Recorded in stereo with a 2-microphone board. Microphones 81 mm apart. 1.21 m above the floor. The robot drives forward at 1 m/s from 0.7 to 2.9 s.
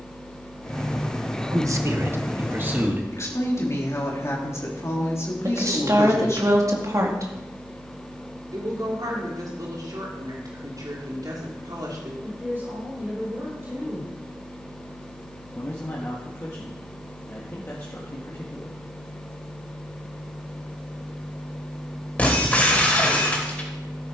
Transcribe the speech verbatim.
Holy Spirit, he pursued, explain to me how it happens that following so Like a peaceful star that rituals... drills apart. It will go hard with this little short rent creature if he doesn't polish it. But there's all the other work, too. One reason my mouth was twitching, and I think that struck me particularly.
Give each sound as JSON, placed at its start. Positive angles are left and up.
{"t": 1.5, "sound": "a man speaking", "side_deg": -45, "distance_m": 1.2}
{"t": 3.1, "sound": "a woman speaking", "side_deg": 35, "distance_m": 3.0}
{"t": 5.4, "sound": "a woman speaking", "side_deg": -40, "distance_m": 2.5}
{"t": 8.5, "sound": "a woman speaking", "side_deg": -50, "distance_m": 3.5}
{"t": 12.2, "sound": "a woman speaking", "side_deg": -30, "distance_m": 4.5}
{"t": 15.5, "sound": "a man speaking", "side_deg": 30, "distance_m": 1.5}
{"t": 22.2, "sound": "breaking glass", "side_deg": 20, "distance_m": 3.0}